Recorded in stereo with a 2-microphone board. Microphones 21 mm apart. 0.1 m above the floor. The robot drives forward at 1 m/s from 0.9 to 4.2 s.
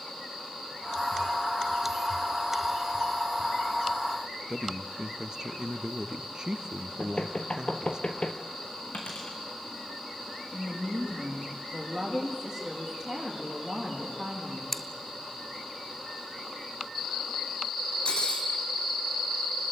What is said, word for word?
W confessed her inability, chiefly from lack of practice. In the meantime, the loving sister was terribly alarmed at finding it.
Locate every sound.
4.5 s a man speaking: 40° right (ahead or behind), 1.6 m
7.0 s knocking: 60° left (ahead or behind), 1.5 m
8.9 s a dropped coin: 65° left (ahead or behind), 5 m
10.5 s a woman speaking: 20° right (ahead or behind), 6 m
14.7 s chewing: 20° left (ahead or behind), 1.2 m
18.1 s cutlery clinking: 55° left (ahead or behind), 3 m